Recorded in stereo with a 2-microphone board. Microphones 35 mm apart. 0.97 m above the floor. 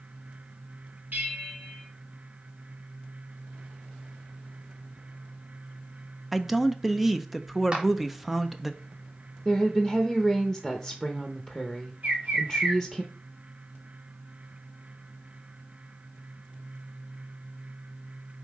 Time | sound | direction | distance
1.1 | a bell | 65° right (ahead or behind) | 1.1 m
6.3 | a man speaking | 5° right (ahead or behind) | 0.5 m
7.7 | a clap | 35° right (ahead or behind) | 1.7 m
9.4 | a woman speaking | 5° right (ahead or behind) | 0.8 m
12.0 | a bird | 65° right (ahead or behind) | 3.5 m